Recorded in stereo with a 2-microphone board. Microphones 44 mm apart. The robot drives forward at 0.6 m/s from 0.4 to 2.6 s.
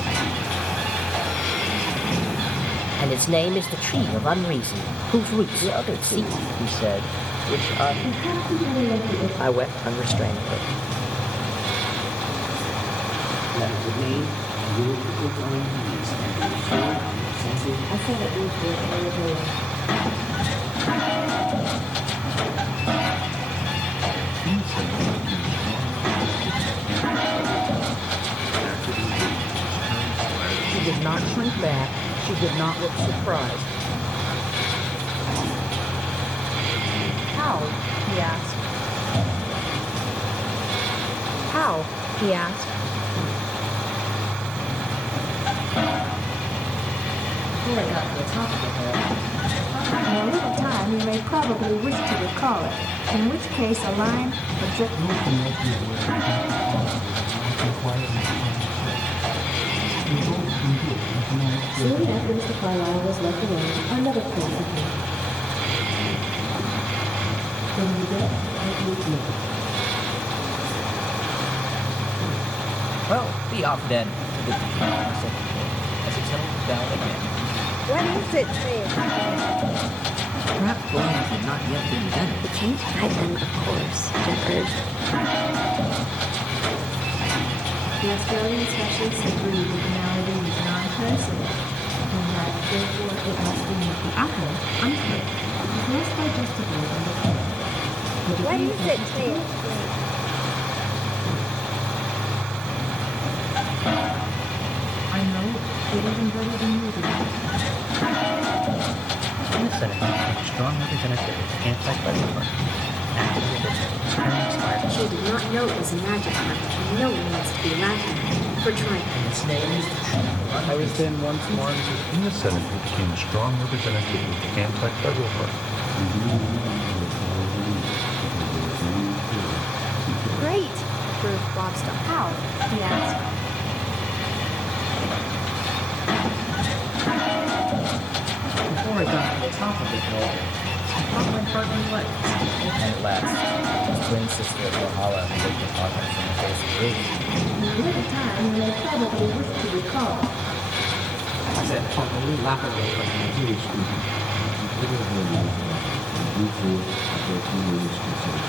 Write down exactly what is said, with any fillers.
And its name is the Tree of Unreason, whose roots are the sea, he said, which I... I wept unrestrainedly. That is the name you will put on your knees and be sure sensitive. I said it was good. She did not shrink back. She did not look surprised. How? He asked. How? He asked. Before I got to the top of the hill. In a little time, you may probably wish to recall it, in which case a line of drip... Soon after Mister Carlyle was left alone, another place appeared. From the deck, well, be off then, to the beach, as it settled down again. What is it, Sam? Perhaps bones had not yet been invented. The change Titan, of course, Jeff urged. The Australian specialists agreed that the malady was non-parasitic, and that therefore it must be made the apple uncut, less digestible than the core. What is it, Sam? I know it even better than you do. Anesthetic has strong representative anti-pleasure She did not know it was a magic mark, and no one wants to be laughing at it for trying. And its name is the Tree. I was then once more in the Senate who became a strong representative of the anti-federal party. Great! Bruce Bobstock. How? He asked. Before I got to the top of the hill, I thought my heart relaxed. And at last, his twin sister Valhalla looked upon him from the face of grief. Now, at the time, you may probably wish to recall. I said, totally laughable from the Jewish people.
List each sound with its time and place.
3.0 s a man speaking: 35° left (ahead or behind), 1.1 m
5.5 s a man speaking: 25° left (ahead or behind), 1.2 m
8.0 s a woman speaking: 80° right, 10 m
9.4 s a man speaking: 20° left (ahead or behind), 1.4 m
13.5 s a man speaking: 10° right (ahead or behind), 10 m
17.9 s a woman speaking: 60° right (ahead or behind), 7.5 m
24.4 s a man speaking: 25° right (ahead or behind), 3.5 m
30.7 s a woman speaking: 30° right (ahead or behind), 1.1 m
37.3 s a woman speaking: 65° right (ahead or behind), 2.5 m
41.5 s a woman speaking: 25° left (ahead or behind), 1.0 m
47.5 s a man speaking: 20° right (ahead or behind), 6.5 m
50.0 s a woman speaking: 70° right (ahead or behind), 3 m
55.0 s a man speaking: 30° left (ahead or behind), 2.5 m
61.7 s a woman speaking: 75° right (ahead or behind), 9.5 m
67.8 s a woman speaking: 35° right (ahead or behind), 5.5 m
73.1 s a man speaking: 10° left (ahead or behind), 1.5 m
77.9 s a woman speaking: 20° left (ahead or behind), 0.9 m
80.6 s a man speaking: 15° right (ahead or behind), 4 m
82.4 s a woman speaking: 25° right (ahead or behind), 0.8 m
88.0 s a woman speaking: 40° right (ahead or behind), 4.5 m
94.0 s a woman speaking: 20° left (ahead or behind), 3.5 m
98.4 s a woman speaking: 30° right (ahead or behind), 0.9 m
105.1 s a woman speaking: 15° right (ahead or behind), 4 m
109.5 s a man speaking: 30° right (ahead or behind), 1.4 m
114.9 s a woman speaking: 10° left (ahead or behind), 4 m
119.1 s a man speaking: 5° left (ahead or behind), 6.5 m
120.7 s a man speaking: 15° left (ahead or behind), 1.2 m
122.1 s a man speaking: 20° right (ahead or behind), 1.5 m
126.0 s a man speaking: 10° left (ahead or behind), 6.5 m
130.4 s a woman speaking: 5° left (ahead or behind), 0.9 m
132.0 s a woman speaking: 70° right (ahead or behind), 2 m
138.7 s a man speaking: 25° right (ahead or behind), 4.5 m
142.8 s a man speaking: 45° right (ahead or behind), 1.7 m
147.6 s a woman speaking: 65° right (ahead or behind), 5.5 m
150.2 s a snare drum: 5° left (ahead or behind), 2 m
151.6 s a man speaking: 35° right (ahead or behind), 3.5 m
153.2 s a man speaking: 30° right (ahead or behind), 3.5 m